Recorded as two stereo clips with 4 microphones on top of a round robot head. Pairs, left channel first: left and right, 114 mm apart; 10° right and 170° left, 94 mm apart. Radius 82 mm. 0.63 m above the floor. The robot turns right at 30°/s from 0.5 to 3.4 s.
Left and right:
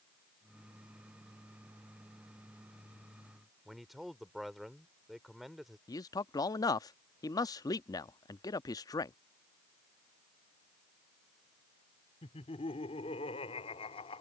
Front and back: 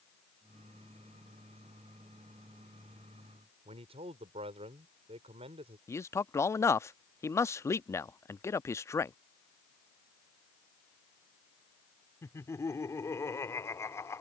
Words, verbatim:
When he told the brethren, they commended his... He has talked long enough. He must sleep now and get up his strength.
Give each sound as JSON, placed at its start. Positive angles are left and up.
{"t": 3.6, "sound": "a man speaking", "azimuth_deg": 180}
{"t": 5.9, "sound": "a man speaking", "azimuth_deg": 45}
{"t": 12.2, "sound": "laughter", "azimuth_deg": 50}